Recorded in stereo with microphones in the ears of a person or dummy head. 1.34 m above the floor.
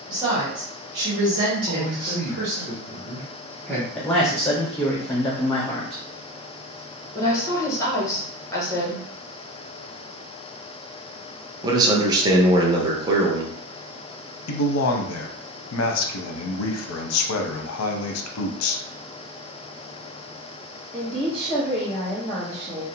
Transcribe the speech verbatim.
Besides, she resented the person. Okay. At last, a sudden fury flamed up in my heart. But I saw his eyes, I said. Let us understand one another clearly. He belonged there, masculine in reefer and sweater and high-laced boots. Indeed, Shahriar, I am not ashamed.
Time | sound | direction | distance
0.1 | a woman speaking | 30° right (ahead or behind) | 1.4 m
1.7 | a man speaking | 5° right (ahead or behind) | 0.8 m
4.0 | a man speaking | 15° left (ahead or behind) | 0.6 m
7.2 | a woman speaking | 15° left (ahead or behind) | 1.1 m
11.6 | a man speaking | 25° right (ahead or behind) | 0.7 m
14.5 | a man speaking | 90° left | 0.5 m
20.9 | a woman speaking | 25° right (ahead or behind) | 1.0 m